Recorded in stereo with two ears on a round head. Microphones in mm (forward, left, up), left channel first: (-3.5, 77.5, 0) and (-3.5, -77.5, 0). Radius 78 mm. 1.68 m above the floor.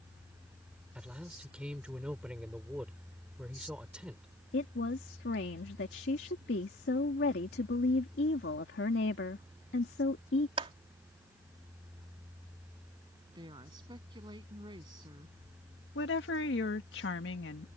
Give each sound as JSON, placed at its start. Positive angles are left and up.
{"t": 0.9, "sound": "a man speaking", "side_deg": -5}
{"t": 4.5, "sound": "a woman speaking", "side_deg": 65}
{"t": 10.6, "sound": "a clap", "side_deg": -30}
{"t": 13.3, "sound": "a woman speaking", "side_deg": -25}
{"t": 15.9, "sound": "a woman speaking", "side_deg": 70}